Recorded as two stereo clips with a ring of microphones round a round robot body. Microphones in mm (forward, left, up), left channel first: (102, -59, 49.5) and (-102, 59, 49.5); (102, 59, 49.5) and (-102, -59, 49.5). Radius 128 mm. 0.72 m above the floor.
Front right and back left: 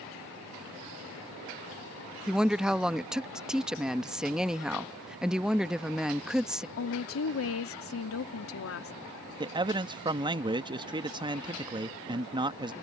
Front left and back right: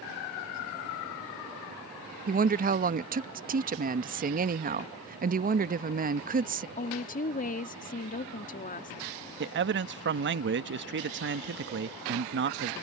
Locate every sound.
2.3 s a woman speaking: 125° right
6.8 s a woman speaking: 20° right
9.4 s a man speaking: 145° right